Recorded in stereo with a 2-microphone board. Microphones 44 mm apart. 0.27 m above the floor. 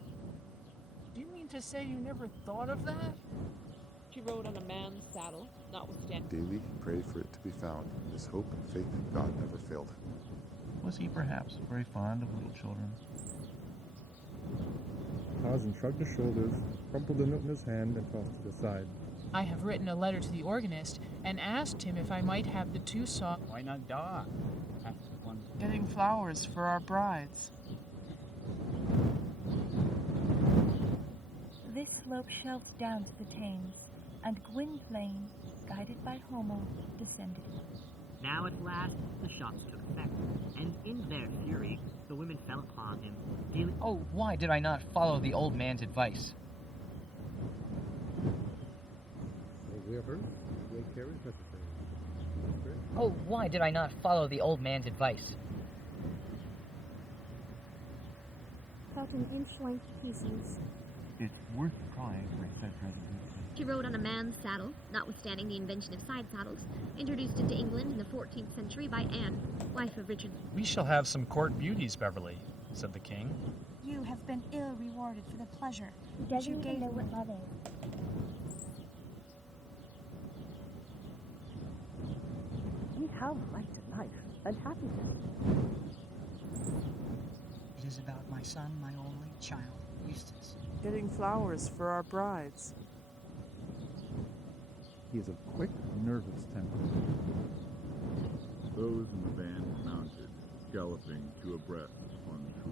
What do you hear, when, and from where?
1.1 s a woman speaking: 10° right (ahead or behind)
4.1 s a woman speaking: 20° left (ahead or behind)
6.3 s a man speaking: 5° right (ahead or behind)
10.8 s a man speaking: 15° left (ahead or behind)
15.4 s a man speaking: 75° right (ahead or behind)
19.3 s a woman speaking: 5° left (ahead or behind)
23.5 s a man speaking: 15° left (ahead or behind)
25.6 s a woman speaking: 20° right (ahead or behind)
31.6 s a woman speaking: 40° right (ahead or behind)
38.2 s a man speaking: 35° right (ahead or behind)
43.8 s a man speaking: 20° left (ahead or behind)
49.7 s a man speaking: 55° left (ahead or behind)
53.0 s a man speaking: 25° left (ahead or behind)
58.9 s a woman speaking: 60° right (ahead or behind)
61.2 s a man speaking: 40° right (ahead or behind)
63.6 s a woman speaking: 20° right (ahead or behind)
70.5 s a man speaking: 20° right (ahead or behind)
73.8 s a woman speaking: 10° right (ahead or behind)
76.2 s a woman speaking: 35° left (ahead or behind)
82.9 s a man speaking: 40° left (ahead or behind)
87.8 s a man speaking: 15° right (ahead or behind)
90.8 s a woman speaking: 5° right (ahead or behind)
95.1 s a man speaking: 5° right (ahead or behind)
98.8 s a man speaking: 45° right (ahead or behind)